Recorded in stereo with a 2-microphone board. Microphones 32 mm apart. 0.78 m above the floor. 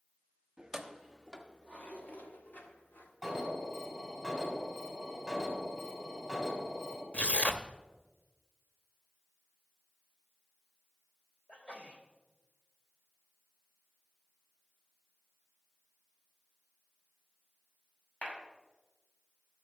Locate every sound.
0.6 s keys jangling: 15° right (ahead or behind), 1.0 m; by 3.1 s 70° left (ahead or behind), 1.8 m
3.2 s an alarm: 10° left (ahead or behind), 3 m
7.1 s tearing paper: 45° left (ahead or behind), 0.8 m
11.5 s a sneeze: 35° left (ahead or behind), 2.5 m
18.2 s a clap: 40° left (ahead or behind), 5.5 m